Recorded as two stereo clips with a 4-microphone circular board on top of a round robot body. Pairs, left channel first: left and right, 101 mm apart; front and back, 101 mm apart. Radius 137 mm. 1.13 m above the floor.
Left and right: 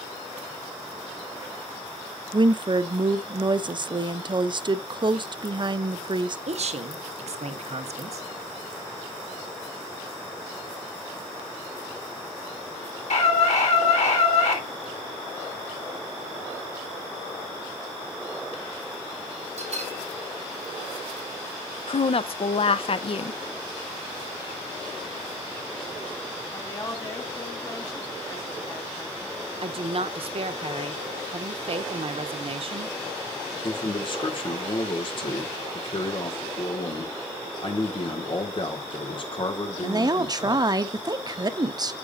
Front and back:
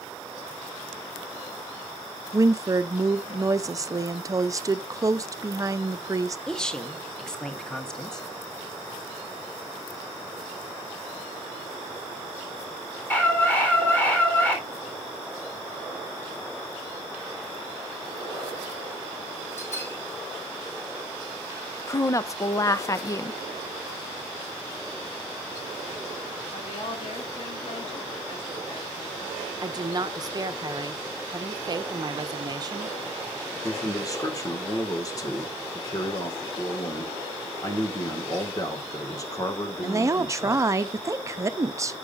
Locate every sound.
2.3 s a woman speaking: 125° right, 0.7 m
6.5 s a woman speaking: 85° right, 1.1 m
13.1 s a scream: 75° left, 4 m
19.6 s a bell: 70° right, 3.5 m
21.9 s a woman speaking: 60° left, 0.7 m
26.5 s a woman speaking: 35° left, 2.5 m
29.6 s a woman speaking: 125° right, 0.8 m
33.6 s a man speaking: 55° left, 1.8 m
39.8 s a woman speaking: 125° right, 0.8 m